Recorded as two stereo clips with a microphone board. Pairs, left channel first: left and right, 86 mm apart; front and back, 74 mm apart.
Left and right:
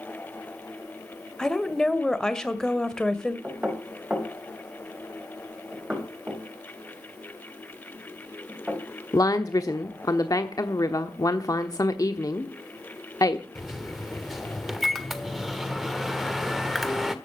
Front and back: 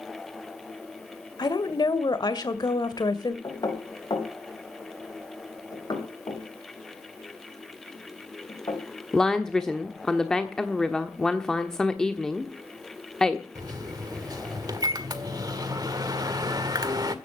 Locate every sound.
1.4 s a woman speaking: 5° left, 1.9 m
3.4 s knocking: 10° right, 3 m
9.1 s a woman speaking: 80° left, 1.1 m
13.6 s a microwave: straight behind, 1.5 m